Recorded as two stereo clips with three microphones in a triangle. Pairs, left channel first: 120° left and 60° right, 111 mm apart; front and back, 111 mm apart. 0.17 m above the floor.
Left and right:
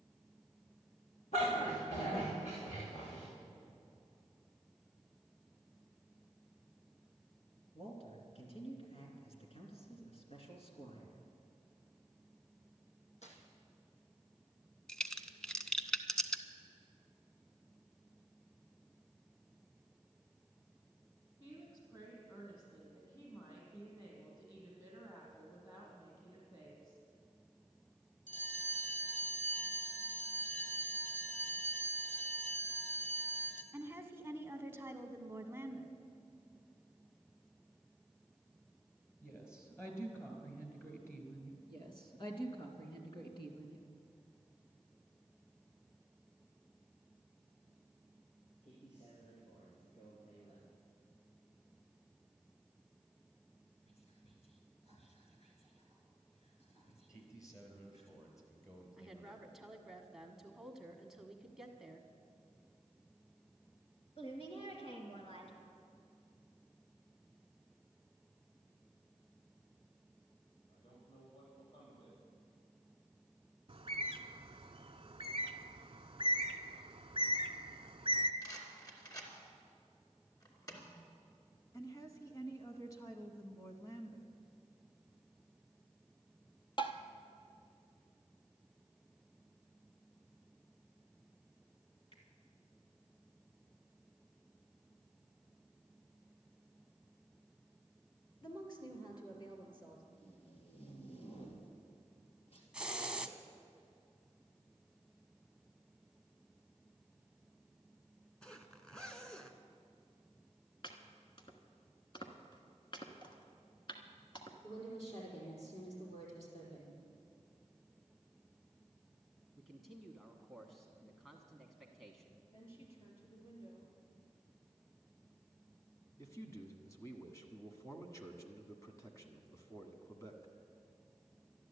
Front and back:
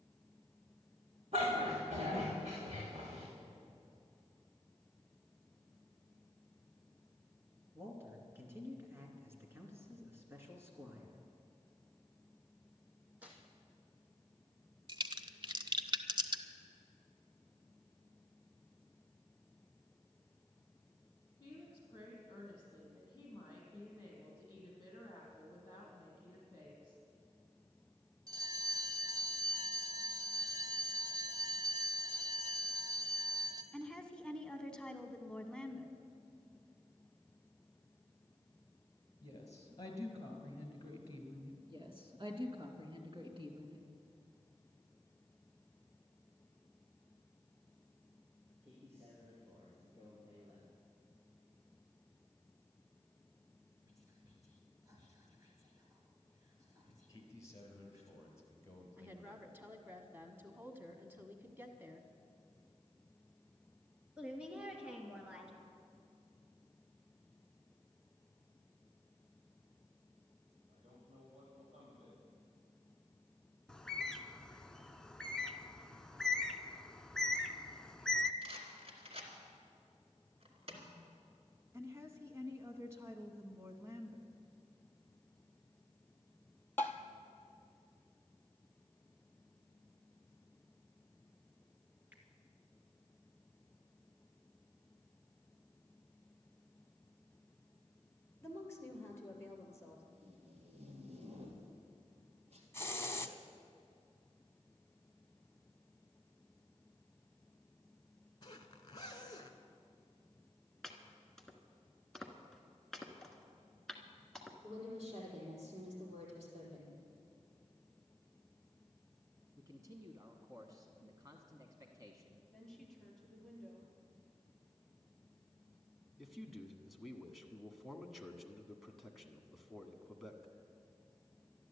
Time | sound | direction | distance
1.3 | a dog barking | 140° left | 6 m
7.8 | a man speaking | 115° left | 2.5 m
13.2 | tearing paper | 105° left | 2.5 m
14.9 | a crack | 155° right | 0.6 m
21.4 | a woman speaking | 60° left | 5 m
28.3 | a bell | 125° left | 0.9 m
33.7 | a woman speaking | 70° right | 1.0 m
39.2 | a woman speaking | 55° left | 3 m
41.7 | a woman speaking | 150° left | 2.5 m
48.6 | a man speaking | 110° left | 4.5 m
53.9 | whispering | 125° left | 3 m
57.1 | a man speaking | 60° left | 3.5 m
59.0 | a woman speaking | 140° right | 1.3 m
64.2 | a woman speaking | 100° left | 2.5 m
70.7 | a man speaking | 150° left | 7 m
73.7 | a bird | 85° right | 0.6 m
78.4 | a rattle | 170° left | 2.5 m
81.7 | a woman speaking | 140° left | 1.2 m
86.8 | tapping | 75° left | 0.9 m
92.1 | a finger snap | 105° left | 2.5 m
98.4 | a woman speaking | 65° left | 3 m
100.1 | tape being pulled | 155° left | 3 m
102.7 | a hiss | 10° left | 0.8 m
108.4 | a zipper | 40° left | 1.2 m
110.8 | chopping | 85° left | 1.4 m
114.6 | a woman speaking | 150° left | 5 m
119.6 | a man speaking | 155° right | 1.1 m
122.5 | a woman speaking | 85° left | 3.5 m
126.2 | a man speaking | 90° left | 1.4 m